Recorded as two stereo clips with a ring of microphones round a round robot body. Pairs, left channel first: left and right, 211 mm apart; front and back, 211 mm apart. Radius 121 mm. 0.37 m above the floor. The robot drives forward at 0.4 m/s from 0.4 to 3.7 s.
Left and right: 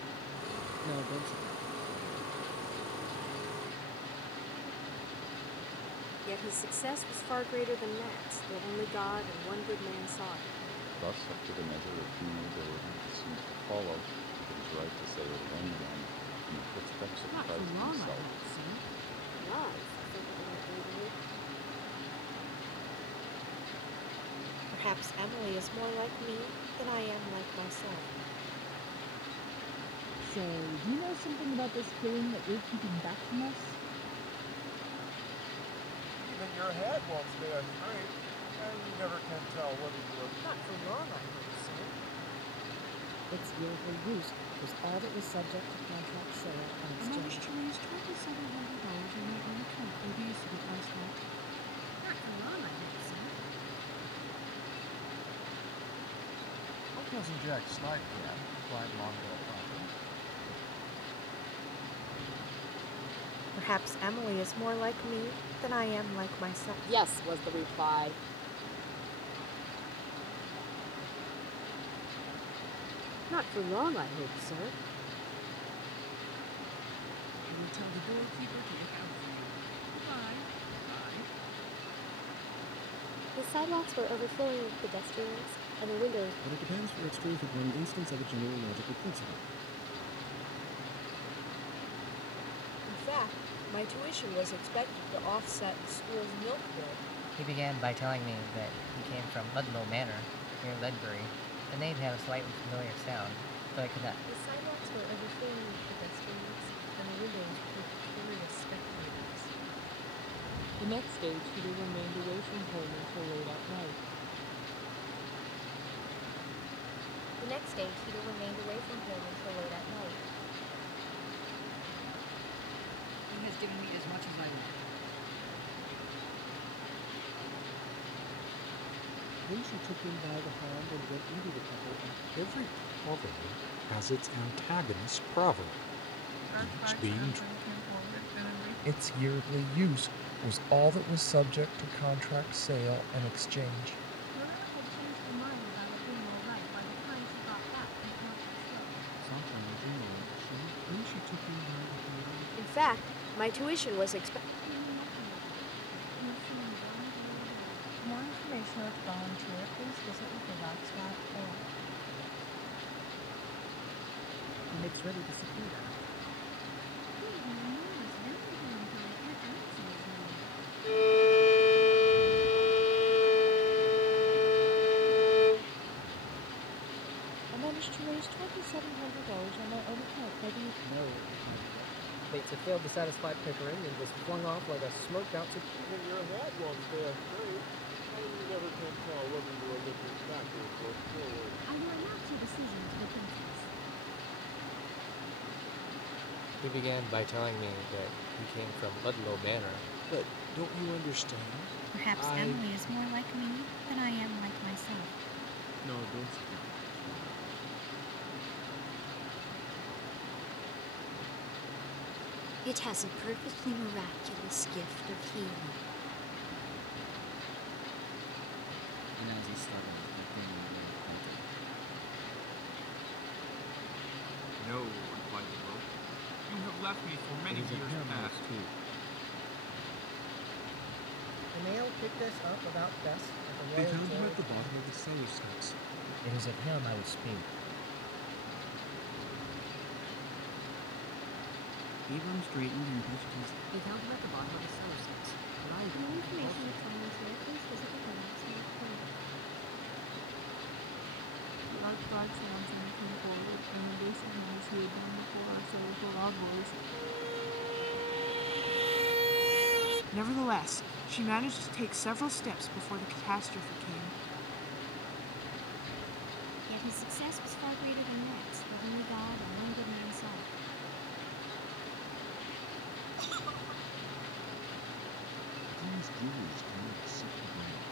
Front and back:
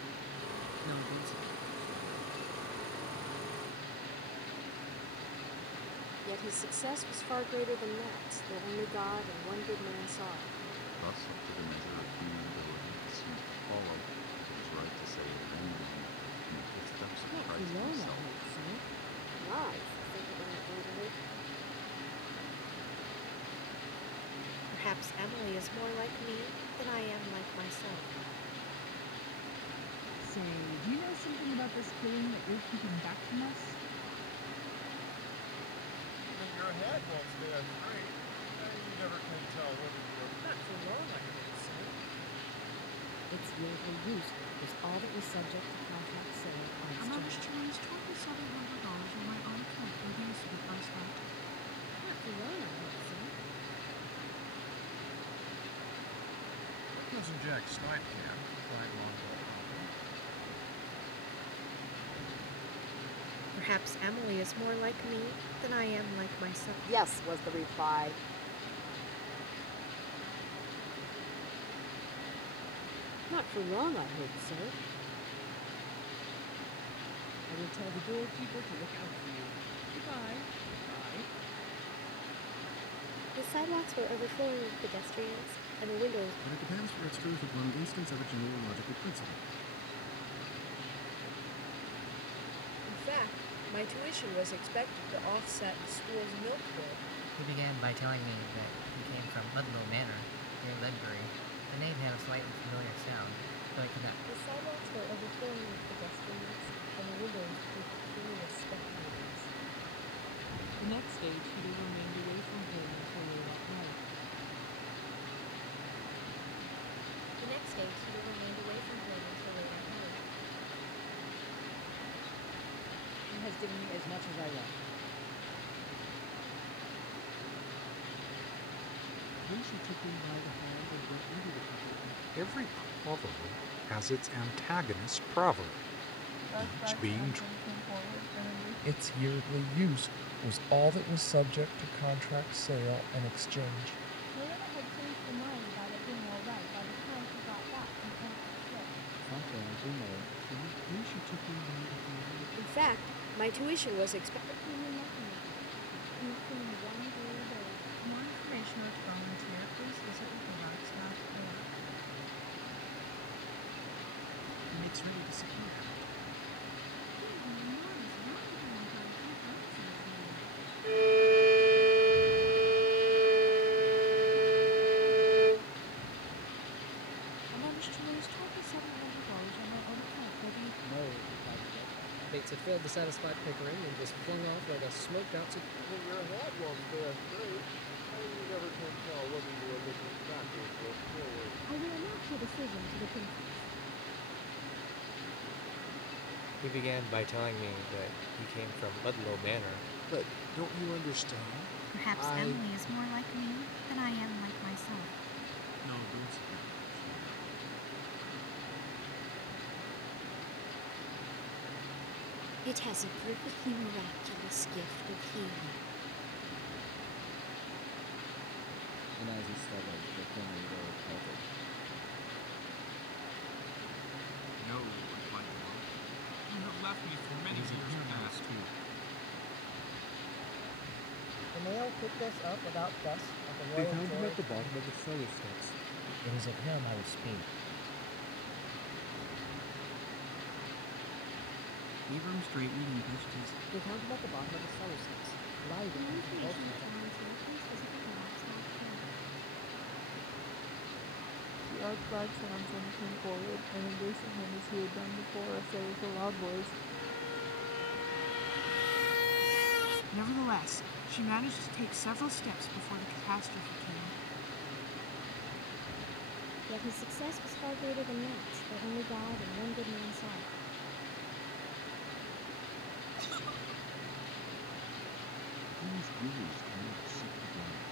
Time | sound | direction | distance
0.8 | a man speaking | 165° right | ?
6.3 | a woman speaking | 155° left | ?
11.0 | a man speaking | 25° right | ?
17.3 | a woman speaking | 120° right | ?
19.4 | a woman speaking | 130° left | ?
24.7 | a woman speaking | 40° right | ?
30.2 | a woman speaking | 20° right | ?
36.2 | a man speaking | 15° right | ?
40.4 | a woman speaking | 155° left | ?
43.3 | a woman speaking | 40° right | ?
47.0 | a woman speaking | 150° right | ?
52.0 | a woman speaking | 105° right | ?
57.0 | a man speaking | 160° left | ?
63.5 | a woman speaking | 165° left | ?
66.8 | a woman speaking | 125° right | ?
73.3 | a woman speaking | 150° right | ?
77.5 | a woman speaking | 85° right | ?
83.4 | a woman speaking | 145° right | ?
86.4 | a man speaking | 35° right | ?
92.9 | a woman speaking | 145° left | ?
97.4 | a man speaking | straight behind | ?
104.3 | a woman speaking | 120° right | ?
110.8 | a woman speaking | 25° right | ?
117.4 | a woman speaking | straight behind | ?
123.3 | a man speaking | 80° right | ?
129.5 | a man speaking | 30° right | ?
132.3 | a man speaking | 95° left | ?
136.4 | a woman speaking | 105° right | ?
138.8 | a woman speaking | 135° right | ?
144.3 | a woman speaking | 110° right | ?
149.2 | a man speaking | 100° right | ?
150.9 | a man speaking | 65° right | ?
152.6 | a woman speaking | 175° left | ?
154.5 | a woman speaking | 85° right | ?
158.0 | a woman speaking | 165° left | ?
164.7 | a man speaking | 175° right | ?
167.2 | a woman speaking | 145° right | ?
170.8 | a violin | 140° left | ?
177.5 | a woman speaking | 25° right | ?
180.8 | a man speaking | 60° right | ?
182.3 | a man speaking | 170° left | ?
185.7 | a man speaking | 50° right | ?
191.7 | a woman speaking | 105° right | ?
196.6 | a man speaking | 40° left | ?
200.1 | a man speaking | 55° left | ?
201.9 | a woman speaking | 45° right | ?
205.8 | a man speaking | 175° right | ?
212.7 | a woman speaking | 175° right | ?
219.2 | a man speaking | 110° right | ?
224.6 | a man speaking | 10° right | ?
227.5 | a man speaking | 175° right | ?
231.5 | a man speaking | 70° right | ?
233.7 | a man speaking | 80° right | ?
236.2 | a man speaking | 130° right | ?
242.1 | a man speaking | 150° left | ?
243.7 | a man speaking | 70° right | ?
245.9 | a woman speaking | 145° right | ?
251.7 | a woman speaking | 90° right | ?
256.9 | a squeak | 30° right | ?
260.1 | a woman speaking | straight ahead | ?
266.7 | a woman speaking | 100° right | ?
273.2 | a giggle | 130° right | ?
275.7 | a man speaking | 115° right | ?